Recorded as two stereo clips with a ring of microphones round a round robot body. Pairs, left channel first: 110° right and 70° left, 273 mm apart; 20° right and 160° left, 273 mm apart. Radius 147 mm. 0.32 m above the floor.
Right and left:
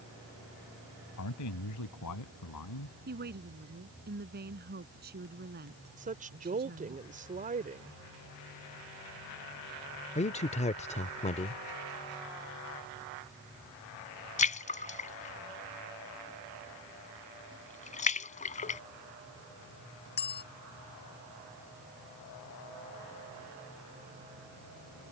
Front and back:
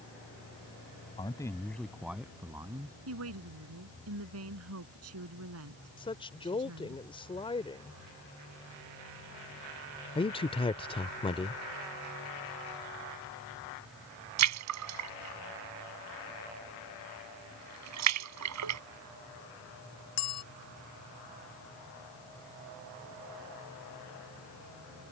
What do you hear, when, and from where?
1.2 s a man speaking: 95° right; by 3.0 s 125° right
3.1 s a woman speaking: 120° left
6.0 s a woman speaking: 35° left
10.2 s a man speaking: 75° right
14.4 s a splash: 175° right
20.2 s a bell: 55° right